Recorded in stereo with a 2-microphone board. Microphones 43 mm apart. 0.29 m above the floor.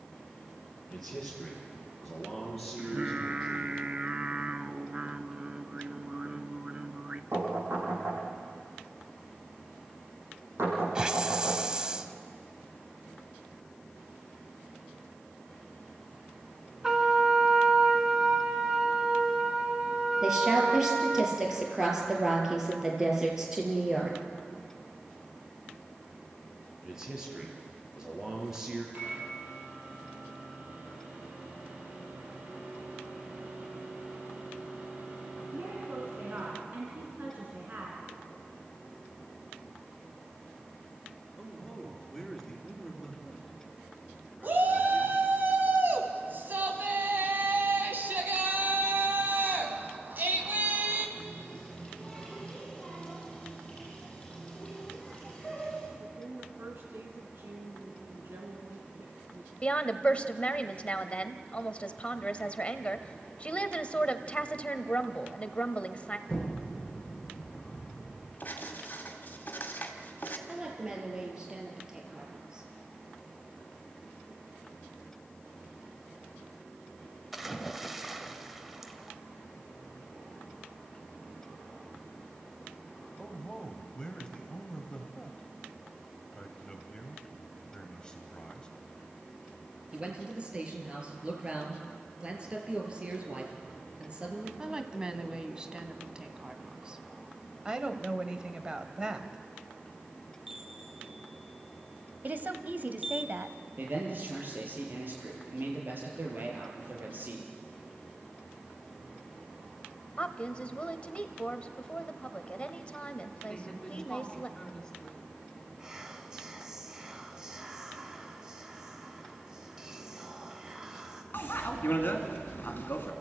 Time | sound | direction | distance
0.9 | a man speaking | 5° left (ahead or behind) | 5.5 m
2.8 | singing | 25° right (ahead or behind) | 0.8 m
7.3 | knocking | 80° right | 9 m
10.9 | a hiss | 20° right (ahead or behind) | 1.0 m
16.8 | a trumpet | 10° right (ahead or behind) | 2.5 m
20.2 | a woman speaking | 10° right (ahead or behind) | 5 m
26.8 | a man speaking | 15° right (ahead or behind) | 5.5 m
28.9 | a microwave | 35° right (ahead or behind) | 8.5 m
35.5 | a woman speaking | 40° right (ahead or behind) | 3.5 m
41.4 | a man speaking | centre (ahead or behind) | 4 m
44.4 | a shout | 50° right (ahead or behind) | 2.5 m
51.2 | a running tap | 15° left (ahead or behind) | 7 m
56.0 | a woman speaking | 65° right (ahead or behind) | 2.5 m
59.6 | a woman speaking | 30° left (ahead or behind) | 1.1 m
66.3 | an explosion | 25° left (ahead or behind) | 2.5 m
68.4 | writing | 45° left (ahead or behind) | 2 m
70.5 | a woman speaking | 15° right (ahead or behind) | 5.5 m
77.3 | a splash | 5° right (ahead or behind) | 1.3 m
83.2 | a man speaking | 20° left (ahead or behind) | 1.9 m
89.9 | a man speaking | 25° right (ahead or behind) | 4.5 m
94.6 | a woman speaking | 20° right (ahead or behind) | 1.8 m
97.7 | a woman speaking | 20° right (ahead or behind) | 1.4 m
100.5 | a chime | 10° right (ahead or behind) | 2 m
102.2 | a woman speaking | 45° right (ahead or behind) | 1.3 m
103.8 | a man speaking | 50° right (ahead or behind) | 6 m
110.2 | a woman speaking | 25° left (ahead or behind) | 1.0 m
113.5 | a woman speaking | 15° left (ahead or behind) | 3.5 m
115.8 | whispering | 15° right (ahead or behind) | 1.0 m
121.3 | a bicycle bell | 50° left (ahead or behind) | 2 m